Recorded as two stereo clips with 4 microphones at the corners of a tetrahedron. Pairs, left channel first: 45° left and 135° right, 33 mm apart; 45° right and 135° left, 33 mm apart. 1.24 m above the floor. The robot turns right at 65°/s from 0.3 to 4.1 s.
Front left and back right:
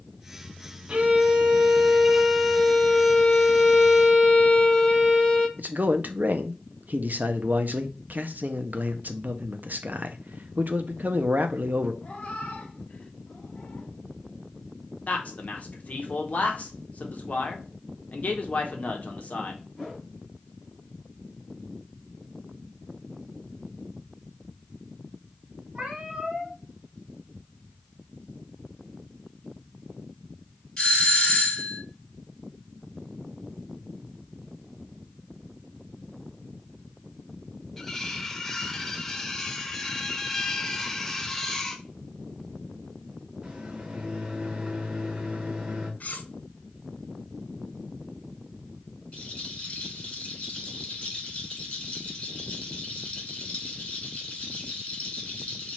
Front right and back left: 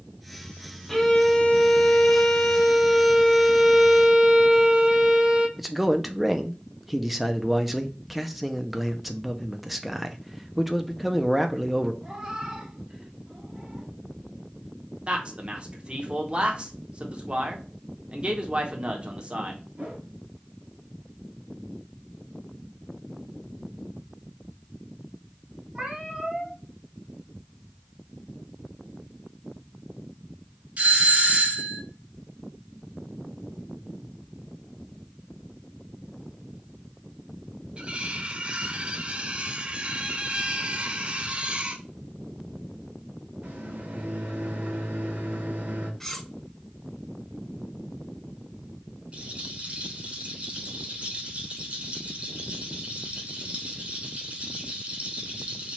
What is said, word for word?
"It's going to rain," he decided wisely, casting a glance above him at the sky, which was becoming rapidly over. "That's the master thief, old lass," said the squire, and gave his wife a nudge on the side.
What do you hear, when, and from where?
0.9 s a violin: 120° right, 0.7 m; by 5.5 s 90° left, 0.7 m
5.6 s a man speaking: 135° right, 0.5 m
12.0 s a cat meowing: 80° left, 0.9 m
15.1 s a man speaking: 85° left, 0.9 m
19.8 s a whoosh: 125° left, 1.4 m
25.8 s a cat meowing: 170° right, 1.2 m
30.8 s a doorbell: 105° left, 1.3 m
37.8 s cutlery clinking: 115° left, 0.5 m
43.4 s a microwave: 165° left, 1.2 m
46.0 s cutlery clinking: 40° left, 0.5 m
49.1 s a rattle: 90° left, 1.8 m